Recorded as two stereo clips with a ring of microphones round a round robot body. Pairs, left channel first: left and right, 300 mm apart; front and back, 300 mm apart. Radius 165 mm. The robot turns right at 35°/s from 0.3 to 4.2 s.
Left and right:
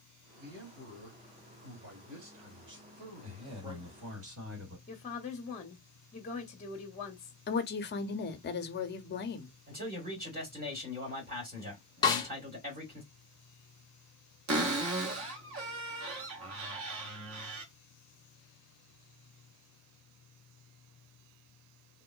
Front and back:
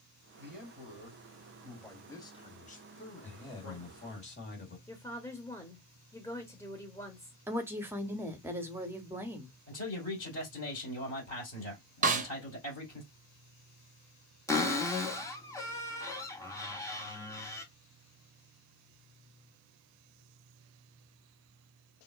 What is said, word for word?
The Emperor, who by this time was thoroughly ahead on the far side of a... Your father's won. You're going to do what he wants. And what do you find in it that is worthy of blame? Until you reach your destination, you are my passenger. I'm entitled to every... Con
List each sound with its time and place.
0.4 s a man speaking: 140° right, 1.4 m; by 4.0 s 10° right, 1.4 m
3.2 s a man speaking: 85° right, 2 m; by 4.8 s 50° right, 2 m
4.9 s a woman speaking: 70° left, 0.8 m
7.5 s a woman speaking: 100° left, 0.7 m
9.7 s a man speaking: 35° right, 2.5 m
12.0 s a snare drum: 150° left, 0.6 m
14.5 s a cupboard door: 75° right, 1.0 m